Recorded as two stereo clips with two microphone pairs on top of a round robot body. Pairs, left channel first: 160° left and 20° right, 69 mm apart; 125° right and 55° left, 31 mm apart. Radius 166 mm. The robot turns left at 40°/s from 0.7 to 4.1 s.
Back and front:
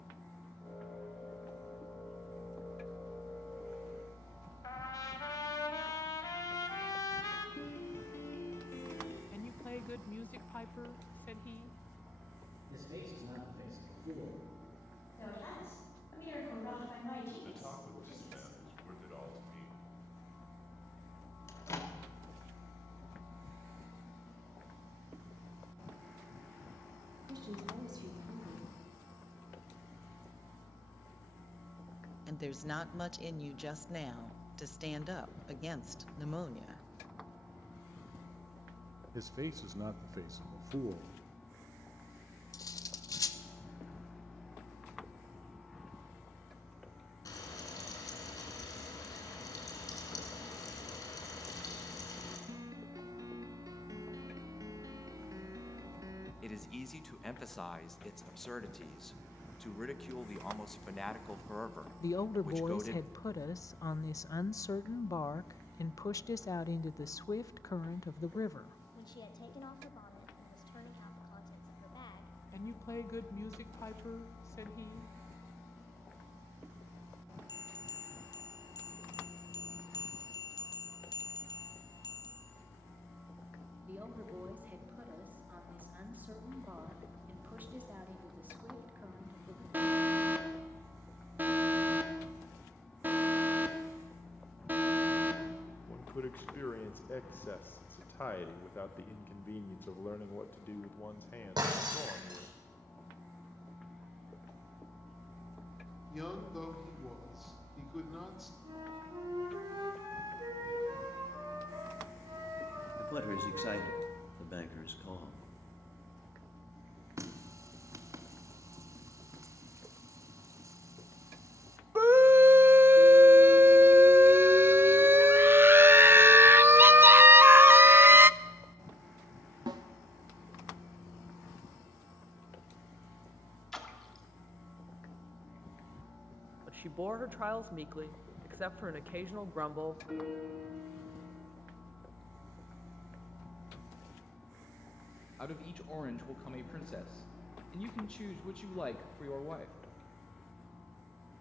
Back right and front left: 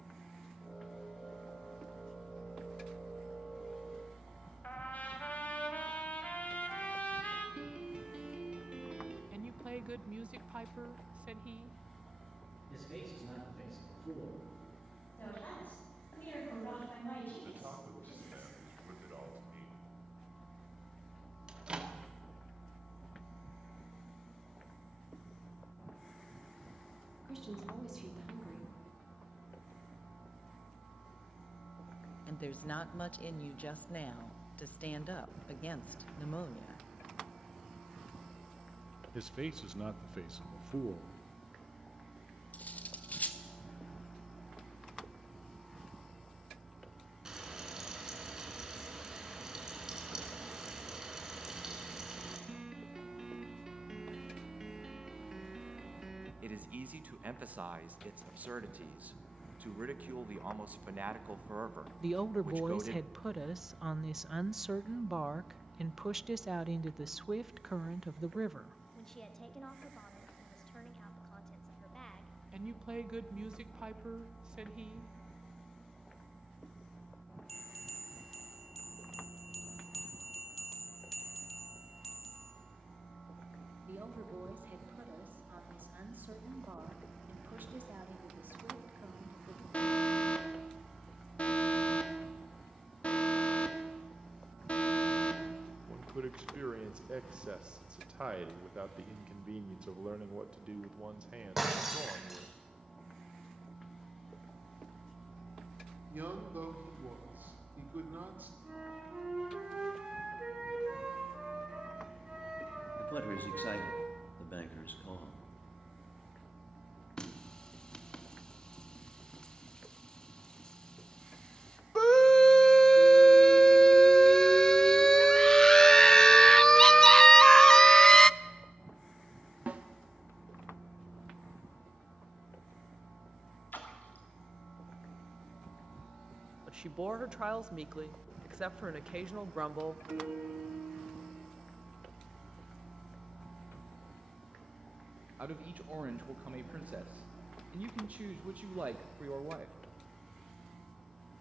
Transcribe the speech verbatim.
"Can you play good music, Piper?" said he. His face was not the face of a fool. "Thou hast a miracle wrought by my The genius. top of this matter is worth it all to me." Christian, tell us you're hungry. And there's not much in you just now to stand up against pneumonia. His face is not the face of a fool. It is easy to emphasize its absurdities, to ridicule the almost fanatical fervor. The older boys had put us on this uncertain bark and pushed us out into the swift current of the river. When she had taken off her bonnet and was turning out the contents of her bag, "Can you play good music, Piper?" said he. The older boys had put us on this uncertain bark and pushed us out into the swift current of the river. One could experience excess and satiety without the inconvenience of learning what to do with one's hands when drawn with. Young though he was, he could not... The putter is excited, the banker is calm. But she bore her trials meekly, except for an occasional grumble. Out of each orange will come a princess, and you can choose which you like for your wife.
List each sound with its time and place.
4.6 s a trumpet: 165° right, 2 m
7.6 s a piano: 110° left, 3 m
9.3 s a woman speaking: 100° left, 0.7 m
12.7 s a man speaking: 35° right, 9 m
15.2 s a woman speaking: 145° right, 9.5 m
17.4 s a man speaking: 75° left, 5 m
21.5 s a microwave: 110° left, 1.9 m
27.2 s a woman speaking: 25° right, 3 m
32.3 s a woman speaking: 105° right, 0.8 m
39.1 s a man speaking: 10° right, 0.7 m
42.5 s cutlery clinking: 165° right, 1.0 m
47.2 s frying: 125° left, 3.5 m
52.5 s a piano: 20° right, 1.4 m
56.4 s a man speaking: 75° left, 1.4 m
62.0 s a woman speaking: 130° left, 0.6 m
69.0 s a woman speaking: 160° left, 1.4 m
72.5 s a woman speaking: 115° left, 1.1 m
77.5 s a bell: 145° left, 1.7 m
83.8 s a woman speaking: 45° left, 2.5 m
89.7 s an alarm: 80° right, 2 m
95.9 s a man speaking: 105° left, 1.1 m
101.6 s breaking glass: 30° right, 8.5 m
106.1 s a man speaking: 70° left, 3 m
108.6 s a flute: 5° right, 6 m
113.0 s a man speaking: 140° right, 1.8 m
117.2 s a running tap: 65° right, 1.3 m
122.0 s a scream: 65° right, 0.7 m
129.7 s a snare drum: 5° left, 0.7 m
133.7 s a splash: 115° right, 2.5 m
136.7 s a woman speaking: 15° left, 1.0 m
140.1 s a piano: 65° left, 6.5 m
145.4 s a man speaking: 85° left, 1.0 m